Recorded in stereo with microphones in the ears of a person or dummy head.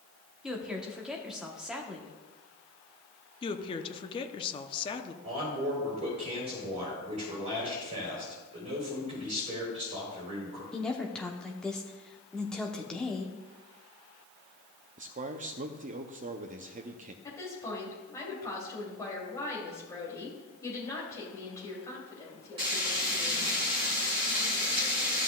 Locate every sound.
0.4 s a woman speaking: centre (ahead or behind), 1.0 m
3.4 s a woman speaking: 25° left (ahead or behind), 0.7 m
5.2 s a man speaking: 35° right (ahead or behind), 3.5 m
10.7 s a woman speaking: 5° left (ahead or behind), 0.8 m
15.0 s a man speaking: 35° right (ahead or behind), 0.6 m
17.2 s a woman speaking: 15° left (ahead or behind), 3 m
22.6 s frying: 20° right (ahead or behind), 0.8 m